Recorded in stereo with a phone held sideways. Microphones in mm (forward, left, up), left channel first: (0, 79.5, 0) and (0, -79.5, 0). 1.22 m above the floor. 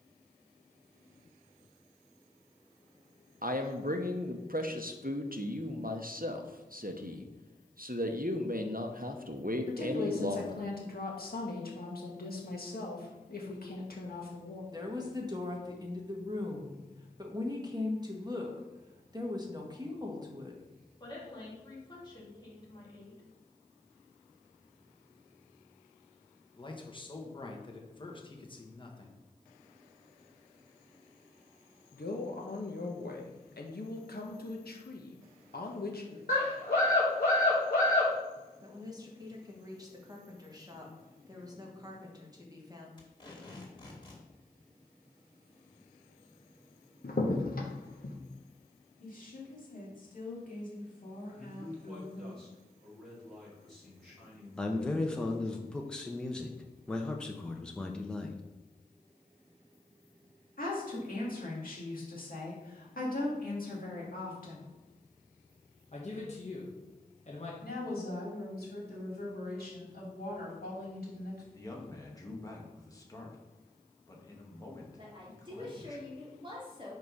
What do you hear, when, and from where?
3.4 s a man speaking: 65° right (ahead or behind), 0.7 m
9.7 s a woman speaking: 75° left (ahead or behind), 1.7 m
14.7 s a woman speaking: 25° right (ahead or behind), 1.4 m
21.0 s a woman speaking: 30° left (ahead or behind), 2.5 m
26.5 s a man speaking: 30° left (ahead or behind), 1.2 m
31.9 s a man speaking: 80° left, 1.1 m
36.3 s a scream: 70° left (ahead or behind), 1.3 m
38.6 s a woman speaking: 25° right (ahead or behind), 1.5 m
43.0 s tape being pulled: 30° left (ahead or behind), 1.9 m
47.0 s a crack: 70° left (ahead or behind), 1.1 m
49.0 s a woman speaking: 60° left (ahead or behind), 2 m
51.3 s a man speaking: 5° left (ahead or behind), 2.5 m
54.6 s a man speaking: 5° left (ahead or behind), 0.6 m
60.6 s a woman speaking: 65° left (ahead or behind), 2.5 m
65.9 s a man speaking: 45° left (ahead or behind), 1.2 m
67.6 s a woman speaking: 75° left (ahead or behind), 3 m
71.5 s a man speaking: 20° left (ahead or behind), 1.4 m
75.0 s a woman speaking: 30° right (ahead or behind), 2.5 m